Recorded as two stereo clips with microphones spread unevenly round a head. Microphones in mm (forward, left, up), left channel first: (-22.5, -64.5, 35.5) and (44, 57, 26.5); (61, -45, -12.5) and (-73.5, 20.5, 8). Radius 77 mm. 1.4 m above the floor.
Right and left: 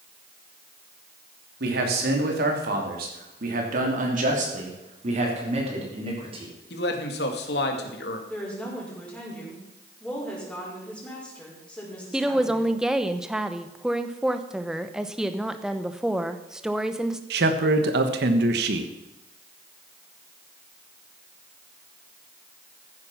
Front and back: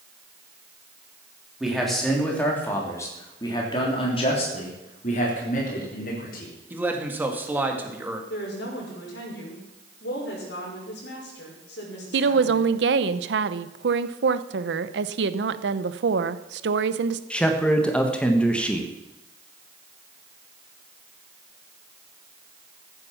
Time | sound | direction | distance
1.6 | a man speaking | 65° left | 3.5 m
6.7 | a man speaking | 125° right | 2.5 m
8.3 | a woman speaking | 35° right | 5.5 m
12.1 | a woman speaking | 150° left | 0.8 m
17.3 | a man speaking | 60° left | 1.3 m